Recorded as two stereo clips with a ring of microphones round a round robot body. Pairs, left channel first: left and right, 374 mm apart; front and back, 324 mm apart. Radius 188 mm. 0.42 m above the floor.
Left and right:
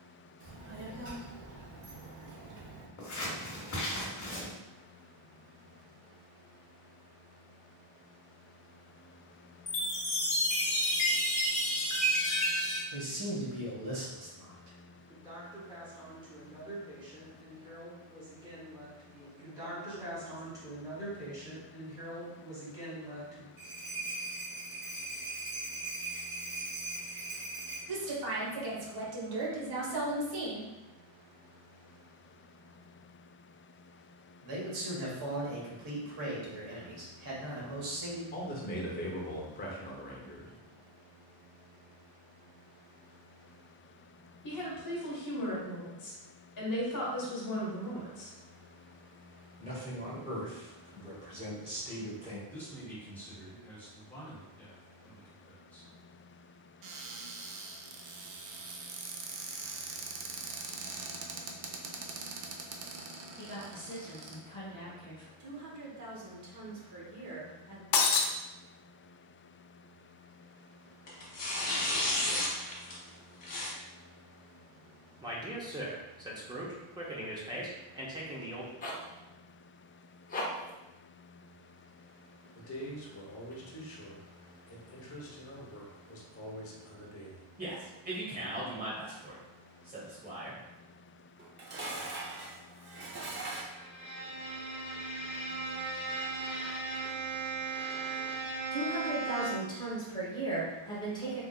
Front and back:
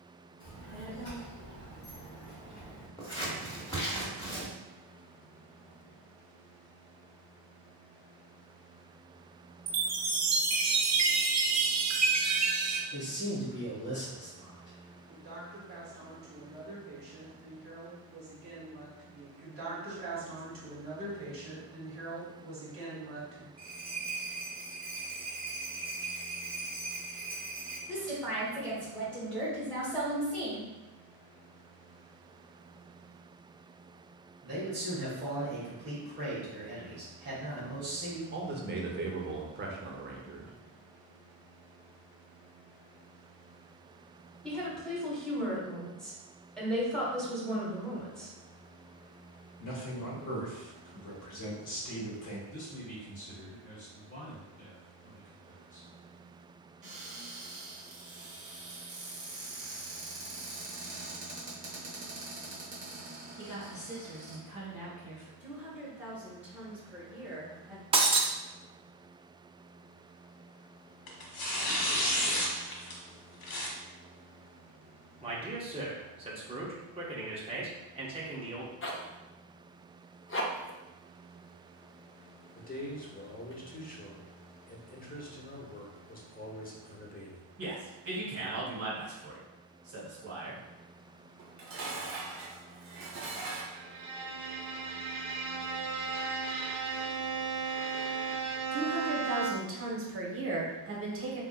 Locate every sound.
0.4 s a child speaking: 30° right, 1.9 m; by 2.9 s 75° right, 1.0 m
3.0 s scissors: 70° left, 1.7 m
9.7 s a chime: 160° left, 0.8 m
12.9 s a man speaking: 55° right, 1.7 m
15.1 s a woman speaking: 155° right, 1.2 m
19.4 s a woman speaking: 165° right, 1.6 m
23.6 s a bell: 85° right, 1.9 m
27.9 s a woman speaking: 85° right, 1.3 m
34.4 s a man speaking: 120° right, 1.5 m
38.3 s a man speaking: 140° left, 0.9 m
44.4 s a woman speaking: 85° left, 1.4 m
49.6 s a man speaking: 15° right, 1.8 m
52.5 s a man speaking: 10° left, 1.4 m
56.8 s a cupboard door: 115° right, 0.6 m
63.4 s a woman speaking: 15° left, 1.6 m
65.4 s a woman speaking: 95° right, 1.1 m
67.9 s breaking glass: 110° left, 0.6 m
71.1 s tearing paper: 20° left, 1.0 m
75.2 s a man speaking: 150° right, 0.7 m
78.8 s a zipper: 30° left, 0.6 m
82.5 s a man speaking: 55° left, 1.0 m
87.6 s a man speaking: 150° right, 1.6 m
91.4 s dishes clattering: 140° right, 0.7 m
93.7 s a violin: 175° left, 1.1 m
98.7 s a woman speaking: 165° left, 1.1 m